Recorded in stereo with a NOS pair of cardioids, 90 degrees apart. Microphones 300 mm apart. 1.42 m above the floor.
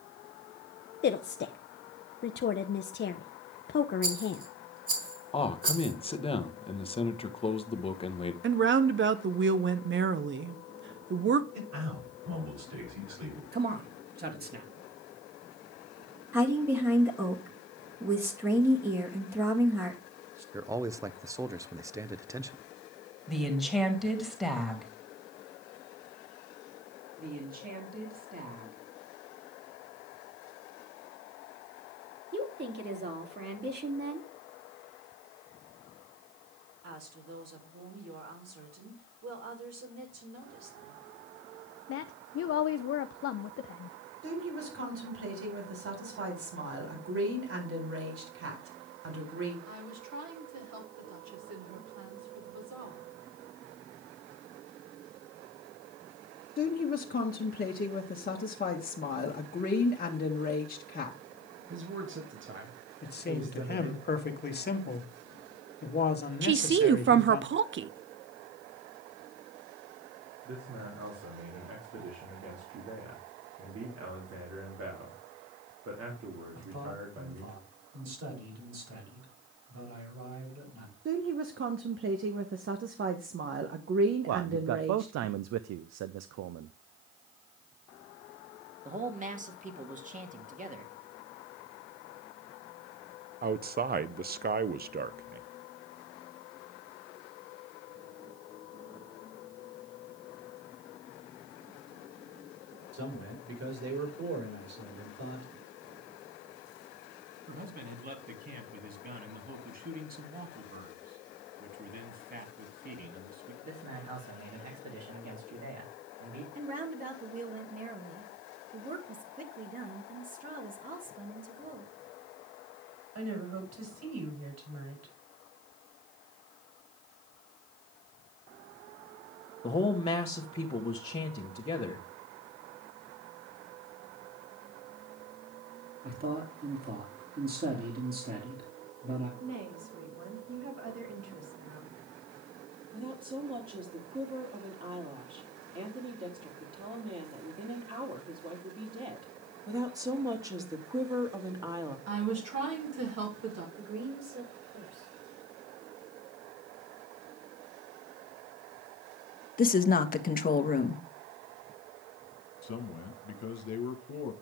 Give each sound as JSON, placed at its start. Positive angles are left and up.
{"t": 1.0, "sound": "a woman speaking", "azimuth_deg": 40, "distance_m": 0.7}
{"t": 4.0, "sound": "a rattle", "azimuth_deg": -55, "distance_m": 3.5}
{"t": 5.3, "sound": "a man speaking", "azimuth_deg": 20, "distance_m": 1.1}
{"t": 8.4, "sound": "a woman speaking", "azimuth_deg": -40, "distance_m": 0.9}
{"t": 11.5, "sound": "a man speaking", "azimuth_deg": -70, "distance_m": 6.5}
{"t": 13.5, "sound": "a man speaking", "azimuth_deg": -35, "distance_m": 2.5}
{"t": 16.3, "sound": "a woman speaking", "azimuth_deg": -10, "distance_m": 2.0}
{"t": 20.5, "sound": "a man speaking", "azimuth_deg": -10, "distance_m": 0.7}
{"t": 23.3, "sound": "a woman speaking", "azimuth_deg": 0, "distance_m": 2.5}
{"t": 27.2, "sound": "a woman speaking", "azimuth_deg": -30, "distance_m": 2.5}
{"t": 32.3, "sound": "a woman speaking", "azimuth_deg": -35, "distance_m": 3.0}
{"t": 36.8, "sound": "a woman speaking", "azimuth_deg": -60, "distance_m": 4.0}
{"t": 41.9, "sound": "a woman speaking", "azimuth_deg": 50, "distance_m": 0.5}
{"t": 44.2, "sound": "a woman speaking", "azimuth_deg": -50, "distance_m": 4.5}
{"t": 49.7, "sound": "a woman speaking", "azimuth_deg": -65, "distance_m": 4.0}
{"t": 56.6, "sound": "a woman speaking", "azimuth_deg": 30, "distance_m": 1.5}
{"t": 61.7, "sound": "a man speaking", "azimuth_deg": -45, "distance_m": 2.0}
{"t": 63.0, "sound": "a man speaking", "azimuth_deg": 35, "distance_m": 1.7}
{"t": 66.4, "sound": "a woman speaking", "azimuth_deg": -45, "distance_m": 0.7}
{"t": 70.5, "sound": "a man speaking", "azimuth_deg": -55, "distance_m": 2.5}
{"t": 76.5, "sound": "a man speaking", "azimuth_deg": -70, "distance_m": 6.5}
{"t": 81.0, "sound": "a woman speaking", "azimuth_deg": -45, "distance_m": 1.1}
{"t": 84.3, "sound": "a man speaking", "azimuth_deg": -65, "distance_m": 0.6}
{"t": 88.8, "sound": "a man speaking", "azimuth_deg": -25, "distance_m": 2.0}
{"t": 93.4, "sound": "a man speaking", "azimuth_deg": -35, "distance_m": 0.8}
{"t": 102.9, "sound": "a man speaking", "azimuth_deg": -60, "distance_m": 5.0}
{"t": 107.5, "sound": "a man speaking", "azimuth_deg": -30, "distance_m": 3.0}
{"t": 113.6, "sound": "a man speaking", "azimuth_deg": -70, "distance_m": 3.5}
{"t": 116.5, "sound": "a woman speaking", "azimuth_deg": -30, "distance_m": 1.9}
{"t": 123.2, "sound": "a woman speaking", "azimuth_deg": -60, "distance_m": 6.0}
{"t": 129.6, "sound": "a man speaking", "azimuth_deg": 20, "distance_m": 1.6}
{"t": 136.0, "sound": "a man speaking", "azimuth_deg": -30, "distance_m": 2.5}
{"t": 139.4, "sound": "a woman speaking", "azimuth_deg": -60, "distance_m": 3.5}
{"t": 142.9, "sound": "a woman speaking", "azimuth_deg": -30, "distance_m": 2.5}
{"t": 149.7, "sound": "a woman speaking", "azimuth_deg": -10, "distance_m": 2.0}
{"t": 152.1, "sound": "a woman speaking", "azimuth_deg": -60, "distance_m": 3.0}
{"t": 153.8, "sound": "a woman speaking", "azimuth_deg": -70, "distance_m": 5.0}
{"t": 159.6, "sound": "a woman speaking", "azimuth_deg": 30, "distance_m": 1.2}
{"t": 162.6, "sound": "a man speaking", "azimuth_deg": 65, "distance_m": 1.6}